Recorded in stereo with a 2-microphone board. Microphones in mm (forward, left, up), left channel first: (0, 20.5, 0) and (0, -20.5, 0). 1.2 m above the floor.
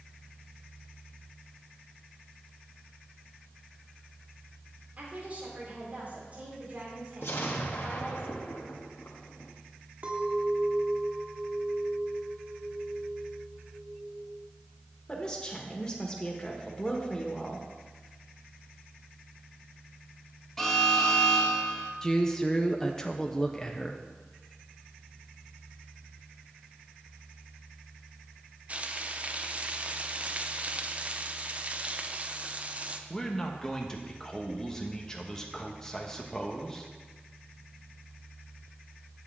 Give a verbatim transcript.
After the shepherd had thus obtained the dragon's head, Twilight said, "But Miss Channing, this must be a dreadful blow for you all." Jews threw a troubled look at her. We're not going to pick holes in each other's coats, I suppose?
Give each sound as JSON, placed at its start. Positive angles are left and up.
{"t": 5.0, "sound": "a woman speaking", "side_deg": -40, "distance_m": 3.0}
{"t": 7.2, "sound": "an explosion", "side_deg": 75, "distance_m": 1.1}
{"t": 10.0, "sound": "a clink", "side_deg": -40, "distance_m": 1.3}
{"t": 15.1, "sound": "a woman speaking", "side_deg": 20, "distance_m": 1.4}
{"t": 20.6, "sound": "an alarm", "side_deg": 10, "distance_m": 2.5}
{"t": 22.0, "sound": "a man speaking", "side_deg": 15, "distance_m": 0.7}
{"t": 28.7, "sound": "frying", "side_deg": -35, "distance_m": 0.5}
{"t": 33.1, "sound": "a man speaking", "side_deg": 15, "distance_m": 1.3}